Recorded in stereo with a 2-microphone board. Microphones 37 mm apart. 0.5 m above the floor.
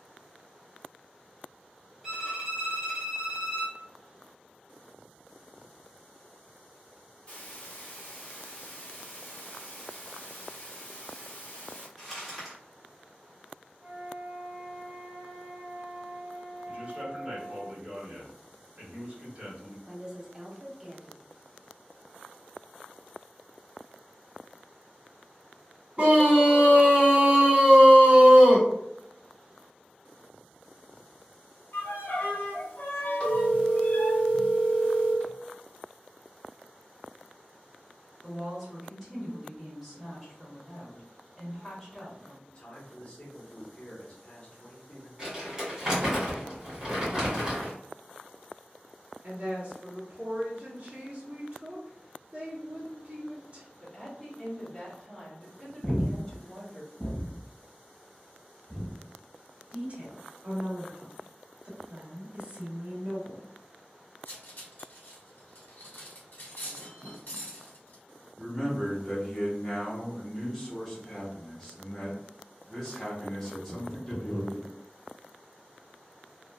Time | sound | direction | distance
2.0 | a violin | 5° right (ahead or behind) | 1.7 m
7.3 | a hiss | 30° left (ahead or behind) | 1.4 m
12.0 | crumpling | centre (ahead or behind) | 1.5 m
13.8 | a flute | 30° right (ahead or behind) | 1.4 m
16.7 | a man speaking | 40° right (ahead or behind) | 1.3 m
19.9 | a woman speaking | 20° right (ahead or behind) | 0.6 m
26.0 | a scream | 30° right (ahead or behind) | 1.5 m
31.7 | a violin | 60° left (ahead or behind) | 0.7 m
33.2 | a phone ringing | 30° left (ahead or behind) | 1.6 m
38.2 | a woman speaking | centre (ahead or behind) | 1.7 m
42.5 | a man speaking | 30° left (ahead or behind) | 0.9 m
45.2 | crumpling | 20° right (ahead or behind) | 1.9 m
49.2 | a woman speaking | 35° right (ahead or behind) | 1.0 m
53.8 | a woman speaking | 20° left (ahead or behind) | 1.3 m
55.8 | breathing | 20° left (ahead or behind) | 0.5 m
59.7 | a woman speaking | 40° right (ahead or behind) | 1.2 m
64.2 | cutlery clinking | 55° left (ahead or behind) | 1.0 m
68.4 | a man speaking | 5° left (ahead or behind) | 0.8 m
73.7 | laughter | 10° left (ahead or behind) | 0.9 m